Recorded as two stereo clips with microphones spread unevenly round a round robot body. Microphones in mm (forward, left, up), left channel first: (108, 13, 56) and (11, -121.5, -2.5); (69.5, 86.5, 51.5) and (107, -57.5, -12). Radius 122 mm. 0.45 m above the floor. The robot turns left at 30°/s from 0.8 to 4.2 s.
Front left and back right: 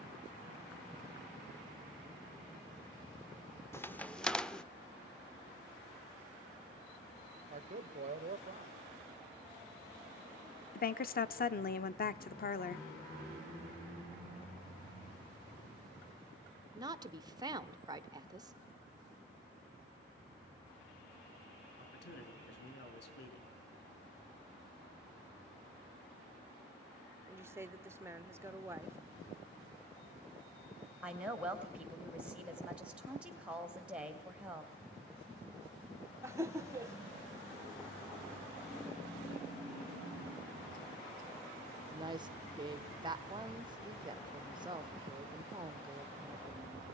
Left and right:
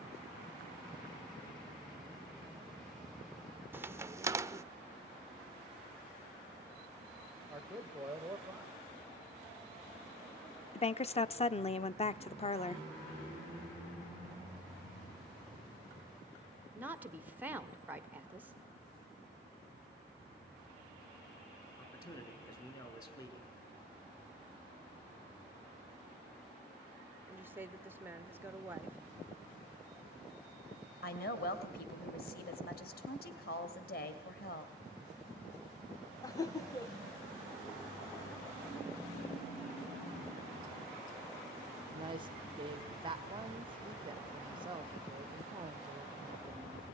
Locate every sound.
3.7 s a crack: 35° right, 0.9 m; by 4.7 s 50° right, 0.9 m
7.5 s a man speaking: 145° right, 1.4 m
10.8 s a woman speaking: 45° left, 0.8 m
16.7 s a woman speaking: 115° right, 1.5 m
21.8 s a man speaking: 40° left, 6 m
27.3 s a woman speaking: 95° right, 1.4 m
31.0 s a woman speaking: 160° left, 2 m
36.2 s laughter: 165° right, 1.0 m
41.9 s a woman speaking: 90° right, 1.2 m